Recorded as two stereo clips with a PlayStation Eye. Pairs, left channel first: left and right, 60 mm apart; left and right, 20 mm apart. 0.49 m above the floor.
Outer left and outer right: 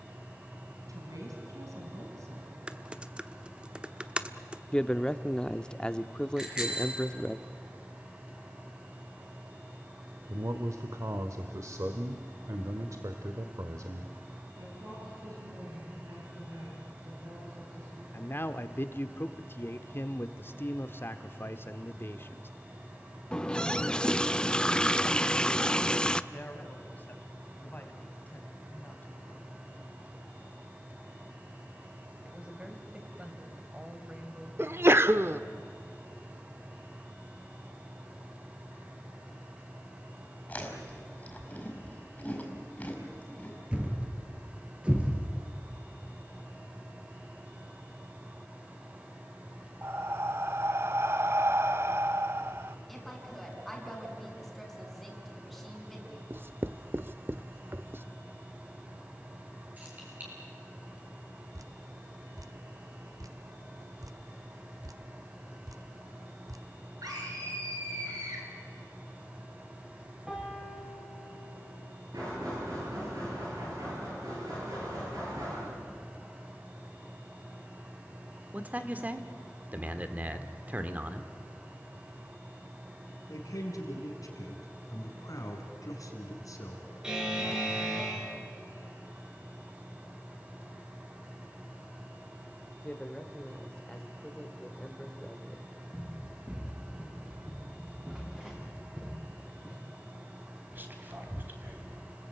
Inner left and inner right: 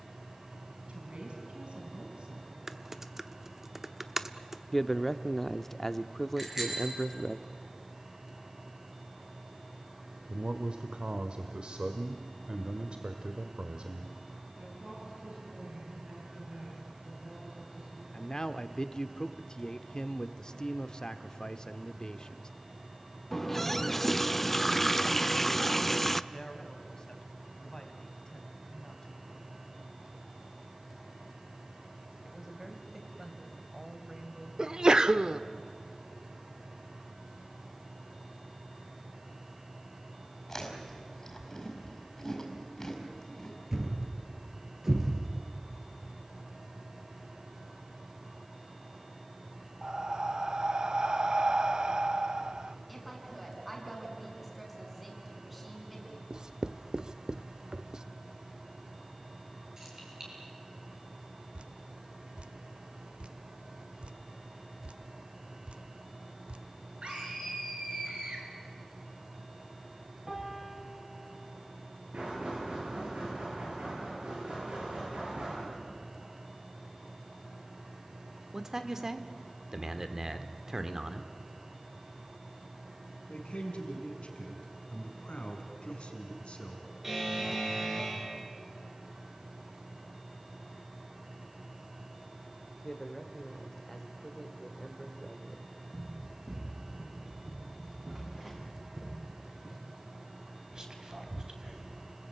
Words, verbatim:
He had been recognized as equivalent to an emperor's rep. And what was the cause of this sudden and unexpected uprising? And now I bid you propitiate him with the steam of sacrifice and libations. What's that you say? Demanded Ned, turning on him. They came to the ditch pit, and the crowd jostled itself. He had been recognized as equivalent to an emperor's resident.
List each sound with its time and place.
0.9 s a woman speaking: 70° right (ahead or behind), 3.5 m; by 2.6 s 55° right (ahead or behind), 4 m
2.7 s typing on a keyboard: 15° right (ahead or behind), 0.9 m
4.7 s a man speaking: 15° left (ahead or behind), 0.7 m
6.4 s a bicycle bell: 10° right (ahead or behind), 6 m
10.3 s a man speaking: 60° right (ahead or behind), 1.4 m
14.6 s a woman speaking: 75° right (ahead or behind), 8 m
18.1 s a man speaking: 40° left (ahead or behind), 1.1 m
23.3 s a running tap: 15° left (ahead or behind), 0.5 m
26.3 s a man speaking: 30° left (ahead or behind), 2.5 m
32.2 s a woman speaking: 20° right (ahead or behind), 3 m
34.6 s a sneeze: 40° right (ahead or behind), 0.9 m
40.5 s chewing: 25° left (ahead or behind), 5 m
43.7 s a thud: 20° right (ahead or behind), 3.5 m
49.8 s breathing: 45° right (ahead or behind), 0.6 m
52.9 s a woman speaking: centre (ahead or behind), 5.5 m
56.3 s writing: 35° right (ahead or behind), 0.6 m
59.8 s keys jangling: 25° right (ahead or behind), 7 m
61.5 s dripping: 70° right (ahead or behind), 0.6 m
67.0 s a scream: 70° right (ahead or behind), 8 m
70.3 s a piano: 10° right (ahead or behind), 6 m
72.1 s knocking: 75° right (ahead or behind), 10 m
78.5 s a man speaking: 25° right (ahead or behind), 1.5 m
83.3 s a man speaking: 70° left (ahead or behind), 4.5 m
87.0 s a buzzer: 10° right (ahead or behind), 5 m
92.8 s a man speaking: 15° left (ahead or behind), 1.6 m
95.9 s running footsteps: 15° right (ahead or behind), 7.5 m
100.7 s whispering: 35° right (ahead or behind), 3.5 m